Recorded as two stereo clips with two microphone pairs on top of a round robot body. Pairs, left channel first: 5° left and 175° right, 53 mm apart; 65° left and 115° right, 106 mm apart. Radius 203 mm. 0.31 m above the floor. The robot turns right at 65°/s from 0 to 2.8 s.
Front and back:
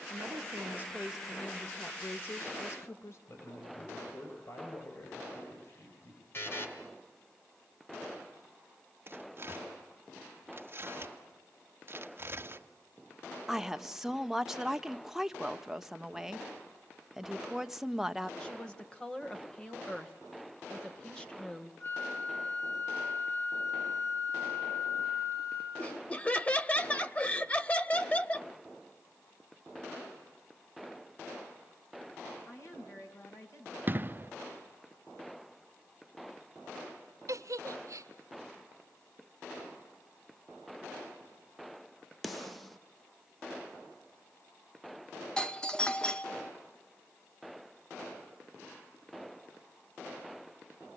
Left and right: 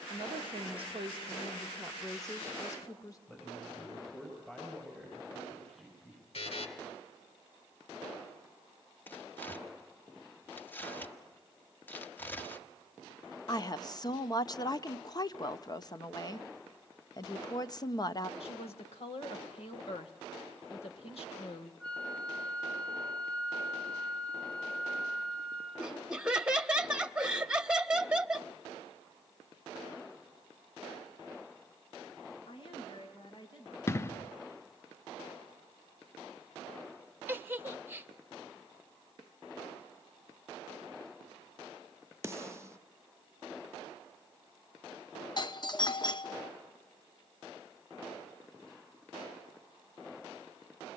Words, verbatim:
Another famous place to learn to tap breakers is Cooper's Pudding, where the fourth fine wire is also used. I have so much that I can quite well throw some away. And he poured some mud out. She was the color of pale earth, with a peach blue.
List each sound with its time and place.
0.1 s a woman speaking: 160° right, 2.5 m; by 3.2 s 15° left, 2.5 m
3.3 s a man speaking: 15° right, 10 m
6.3 s a buzzer: 45° left, 5 m
9.1 s tearing paper: 140° left, 1.6 m
13.5 s a woman speaking: 100° left, 1.5 m
18.4 s a woman speaking: 75° left, 2.5 m
21.8 s a flute: 10° right, 3.5 m
25.8 s laughter: 35° right, 2 m
32.5 s a woman speaking: 30° left, 6 m
33.9 s an explosion: 130° left, 0.7 m
37.3 s a giggle: straight behind, 1.1 m
42.2 s a snare drum: 70° right, 1.1 m
45.4 s a doorbell: 60° left, 1.7 m